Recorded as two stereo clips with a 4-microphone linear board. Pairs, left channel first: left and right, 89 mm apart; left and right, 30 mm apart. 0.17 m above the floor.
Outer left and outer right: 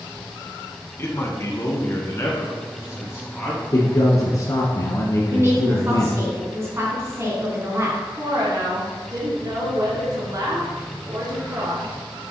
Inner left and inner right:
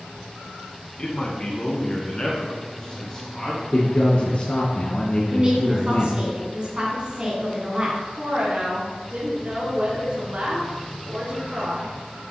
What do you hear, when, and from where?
1.0 s a man speaking: 30° left (ahead or behind), 1.2 m; by 3.6 s 25° left (ahead or behind), 2.5 m
3.7 s a man speaking: 40° left (ahead or behind), 1.4 m
5.3 s a woman speaking: 30° right (ahead or behind), 1.8 m
8.2 s a woman speaking: 50° right (ahead or behind), 1.7 m